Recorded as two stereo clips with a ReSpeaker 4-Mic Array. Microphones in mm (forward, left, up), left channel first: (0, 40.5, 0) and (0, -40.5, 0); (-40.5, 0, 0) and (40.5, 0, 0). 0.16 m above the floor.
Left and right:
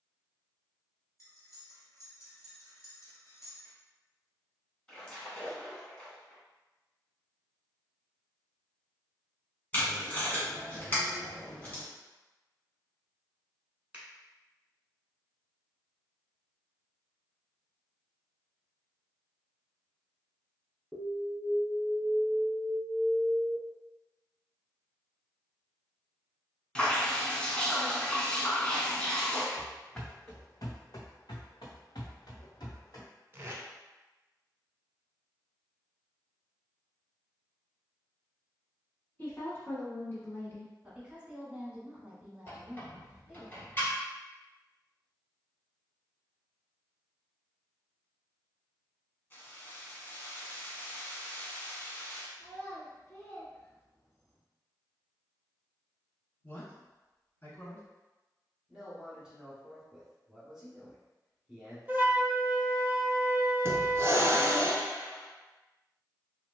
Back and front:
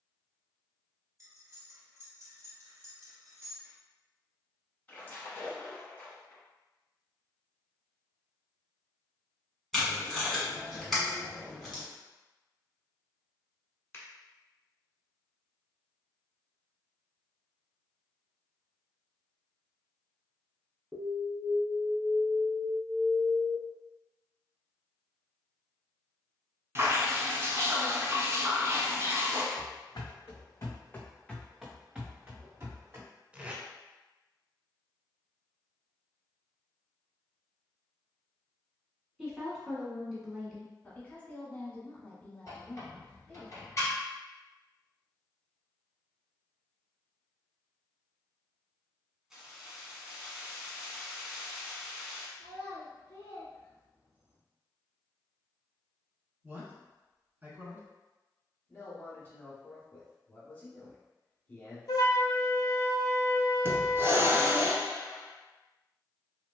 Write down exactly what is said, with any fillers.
He felt for the wounded lady, but because the old man did not like being left alone, they left. I want a pig. What? I cried. Nell wanted to know forthwith what was he doing. He answered.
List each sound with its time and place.
1.2 s cutlery clinking: 50° left, 1.6 m
4.9 s a splash: 150° left, 1.1 m
9.7 s tape being pulled: 100° left, 1.3 m
13.9 s a finger snap: 145° right, 1.2 m
20.9 s an alarm: 25° left, 0.9 m
26.8 s dripping: 20° left, 0.8 m
29.6 s running footsteps: 170° left, 1.2 m; by 33.1 s 55° left, 1.7 m
33.3 s tape being pulled: 65° right, 0.6 m
39.2 s a woman speaking: 85° left, 1.1 m
40.8 s a woman speaking: 140° right, 1.1 m
42.5 s a squeak: 140° left, 1.7 m
49.3 s keys jangling: 75° left, 0.8 m
52.4 s a child speaking: 140° left, 1.2 m
56.4 s a man speaking: 50° left, 1.3 m
58.7 s a man speaking: 160° right, 1.3 m
61.9 s a flute: 150° right, 0.7 m
63.6 s a hiss: 45° right, 0.7 m